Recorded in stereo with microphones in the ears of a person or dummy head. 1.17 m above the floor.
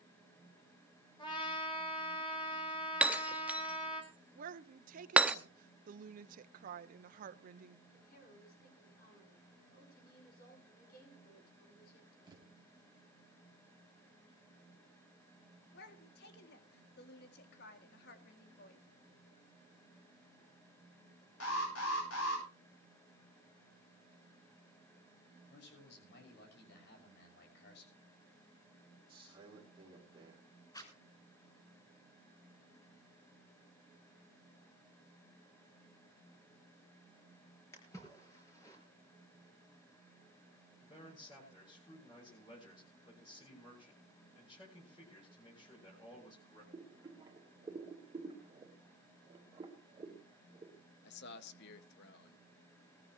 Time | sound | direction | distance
1.2 | a trumpet | 25° left (ahead or behind) | 7 m
3.0 | breaking glass | centre (ahead or behind) | 0.9 m
4.3 | a woman speaking | 50° right (ahead or behind) | 1.0 m
7.9 | a woman speaking | 50° left (ahead or behind) | 9.5 m
12.3 | a thud | 15° right (ahead or behind) | 3 m
15.7 | a woman speaking | 60° left (ahead or behind) | 2.5 m
21.4 | an alarm | 80° left | 8 m
25.5 | a man speaking | 60° left (ahead or behind) | 6.5 m
29.1 | a man speaking | 20° right (ahead or behind) | 4 m
30.7 | a zipper | 25° left (ahead or behind) | 2.5 m
37.7 | a splash | 15° left (ahead or behind) | 5 m
40.8 | a man speaking | 25° left (ahead or behind) | 7 m
46.7 | boiling | 25° right (ahead or behind) | 2.5 m
51.0 | a man speaking | 55° left (ahead or behind) | 1.7 m